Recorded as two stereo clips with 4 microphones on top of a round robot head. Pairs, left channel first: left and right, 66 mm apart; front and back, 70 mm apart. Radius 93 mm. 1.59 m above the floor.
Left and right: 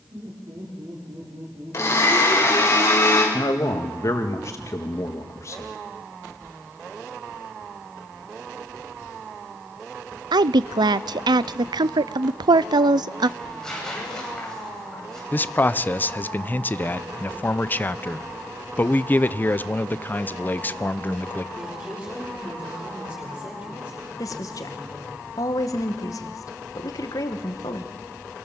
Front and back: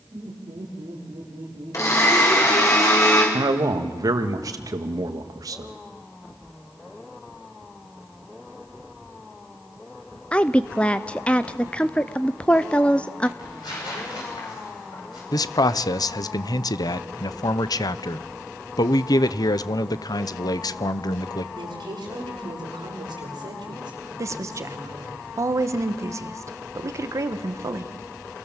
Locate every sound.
0.1 s laughter: 135° right, 6 m; by 2.7 s 155° right, 5 m
1.7 s a blender: 45° left, 9 m
3.3 s a man speaking: 145° left, 1.9 m
10.3 s a woman speaking: 75° right, 0.5 m
13.4 s tearing paper: 10° left, 10 m
15.3 s a man speaking: 30° left, 0.8 m
21.6 s a woman speaking: 160° right, 6 m
24.2 s a woman speaking: 135° left, 1.4 m